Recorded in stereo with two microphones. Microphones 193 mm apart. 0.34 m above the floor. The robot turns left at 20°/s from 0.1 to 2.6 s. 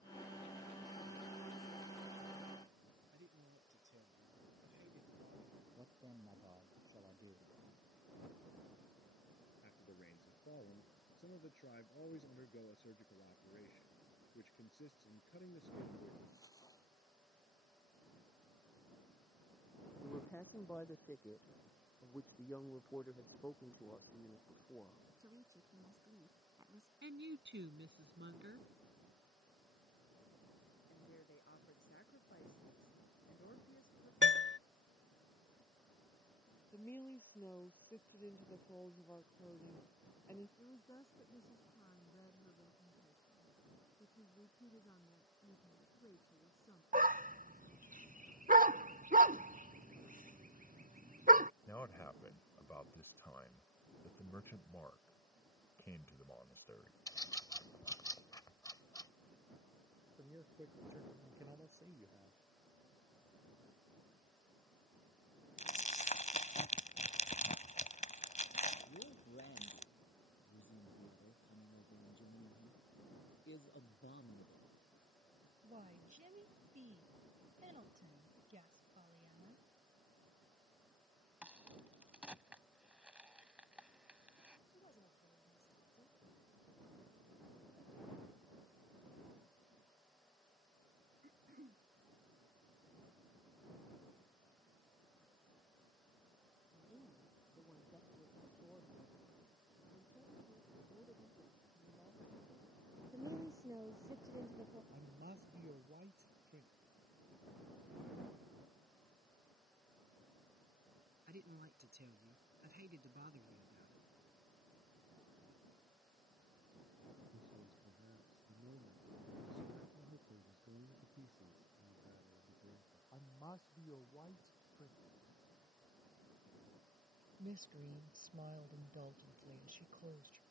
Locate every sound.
3.1 s a man speaking: 80° right
5.8 s a man speaking: 20° right (ahead or behind)
9.6 s a man speaking: 70° left (ahead or behind)
16.3 s crumpling: 20° left (ahead or behind)
20.0 s a woman speaking: 10° left (ahead or behind)
25.2 s a woman speaking: 15° right (ahead or behind)
27.0 s a woman speaking: 70° right (ahead or behind)
30.9 s a woman speaking: 80° left
34.2 s a piano: 65° right (ahead or behind)
36.7 s a woman speaking: 10° left (ahead or behind)
40.6 s a woman speaking: 20° left (ahead or behind)
46.9 s a dog barking: 45° right (ahead or behind)
51.7 s a man speaking: 15° left (ahead or behind)
57.1 s a bird: 20° left (ahead or behind)
60.2 s a man speaking: 15° right (ahead or behind)
65.6 s crumpling: 40° left (ahead or behind)
68.9 s a man speaking: 75° left (ahead or behind)
75.6 s a woman speaking: 40° right (ahead or behind)
81.4 s a crack: 5° right (ahead or behind)
84.7 s a woman speaking: 30° left (ahead or behind)
91.2 s throat clearing: 55° right (ahead or behind)
96.7 s a woman speaking: 10° left (ahead or behind)
103.1 s a woman speaking: 15° right (ahead or behind)
104.9 s a man speaking: 55° right (ahead or behind)
111.3 s a man speaking: 55° right (ahead or behind)
117.3 s a man speaking: 70° right (ahead or behind)
123.1 s a man speaking: 20° left (ahead or behind)
127.4 s a woman speaking: 45° right (ahead or behind)